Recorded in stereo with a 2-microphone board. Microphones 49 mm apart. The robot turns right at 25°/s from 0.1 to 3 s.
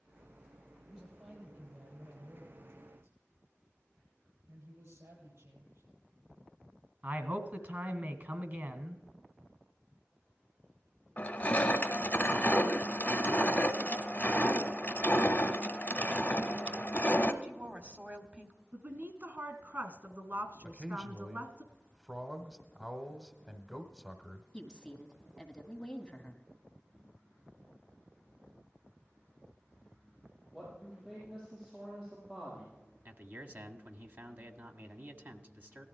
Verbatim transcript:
He was a fine looking guy when I knew him, and he was sadly changed. I hope the time may come again. You wore a soiled pink. Beneath the hard crust of the lobster found the less... frogs, owls, and goat suckered. He was seated, evidently waiting for her. What do faintness and soreness of body? At the year's end, when he found they had not made any attempt to disturb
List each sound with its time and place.
0.9 s a man speaking: 145° right, 7.5 m; by 5.9 s 95° right, 7.5 m
7.0 s a man speaking: 40° right (ahead or behind), 1.9 m
11.2 s crushing: 35° left (ahead or behind), 1.0 m
17.4 s a woman speaking: 30° right (ahead or behind), 1.3 m
18.7 s a woman speaking: 40° right (ahead or behind), 1.9 m
20.6 s a man speaking: 10° right (ahead or behind), 1.0 m
24.5 s a woman speaking: 15° left (ahead or behind), 1.7 m
30.5 s a man speaking: 15° right (ahead or behind), 7.5 m
33.0 s a man speaking: 45° right (ahead or behind), 1.4 m